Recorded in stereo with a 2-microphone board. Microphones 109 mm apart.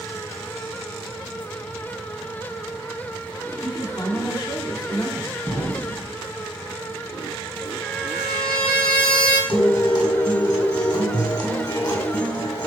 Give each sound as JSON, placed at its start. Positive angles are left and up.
{"t": 3.6, "sound": "a man speaking", "side_deg": 40, "distance_m": 1.6}
{"t": 5.5, "sound": "an explosion", "side_deg": 25, "distance_m": 1.7}
{"t": 7.8, "sound": "a trumpet", "side_deg": 5, "distance_m": 3.0}
{"t": 9.5, "sound": "a guitar", "side_deg": 40, "distance_m": 2.0}